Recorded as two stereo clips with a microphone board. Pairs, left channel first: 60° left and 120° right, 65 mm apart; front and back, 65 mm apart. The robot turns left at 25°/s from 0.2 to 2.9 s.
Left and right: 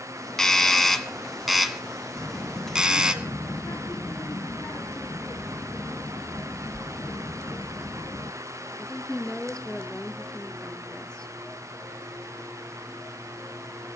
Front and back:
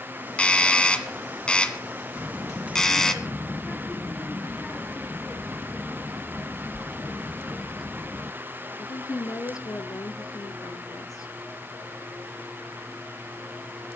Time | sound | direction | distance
0.4 | a doorbell | straight ahead | 1.5 m
2.1 | a child speaking | 100° left | 1.5 m
8.8 | a woman speaking | 15° right | 2.5 m